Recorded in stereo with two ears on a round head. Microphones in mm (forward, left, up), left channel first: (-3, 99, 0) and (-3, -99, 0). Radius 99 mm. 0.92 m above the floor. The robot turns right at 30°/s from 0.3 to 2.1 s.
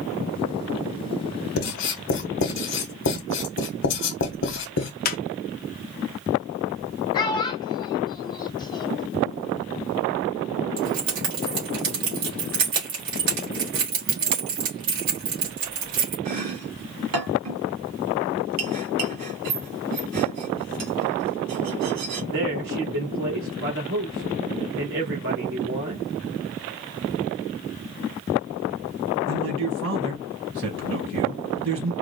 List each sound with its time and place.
1.6 s writing: 70° left (ahead or behind), 1.3 m; by 4.9 s 55° left (ahead or behind), 1.3 m
5.0 s a squeak: 40° left (ahead or behind), 0.8 m
7.1 s a child speaking: 20° left (ahead or behind), 1.1 m
10.8 s keys jangling: 60° right (ahead or behind), 2.5 m
16.2 s chopping: 80° right, 1.5 m
22.3 s a man speaking: 60° right (ahead or behind), 2.5 m
29.3 s a man speaking: 60° right (ahead or behind), 1.3 m